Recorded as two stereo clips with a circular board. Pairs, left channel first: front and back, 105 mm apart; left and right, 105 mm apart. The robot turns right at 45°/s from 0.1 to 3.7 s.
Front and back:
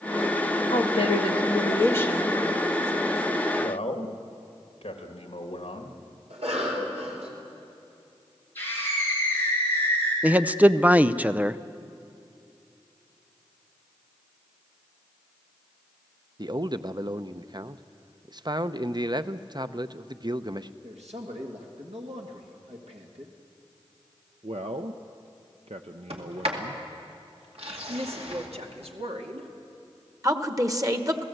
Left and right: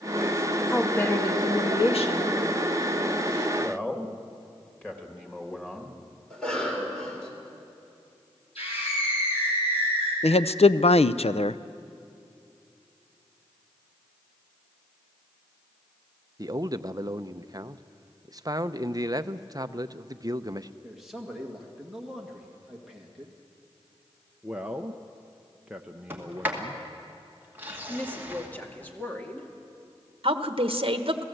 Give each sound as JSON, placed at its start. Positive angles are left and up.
{"t": 0.7, "sound": "a woman speaking", "azimuth_deg": 10, "distance_m": 1.8}
{"t": 3.6, "sound": "a man speaking", "azimuth_deg": 10, "distance_m": 2.0}
{"t": 6.3, "sound": "a cough", "azimuth_deg": 170, "distance_m": 5.0}
{"t": 8.6, "sound": "a scream", "azimuth_deg": 70, "distance_m": 8.5}
{"t": 10.2, "sound": "a man speaking", "azimuth_deg": 105, "distance_m": 0.5}
{"t": 16.4, "sound": "a man speaking", "azimuth_deg": -140, "distance_m": 0.6}
{"t": 20.8, "sound": "a man speaking", "azimuth_deg": 180, "distance_m": 2.0}
{"t": 24.4, "sound": "a man speaking", "azimuth_deg": -170, "distance_m": 0.8}
{"t": 26.1, "sound": "a sliding door", "azimuth_deg": -160, "distance_m": 2.5}
{"t": 27.9, "sound": "a woman speaking", "azimuth_deg": 165, "distance_m": 2.0}
{"t": 30.2, "sound": "a woman speaking", "azimuth_deg": -125, "distance_m": 1.3}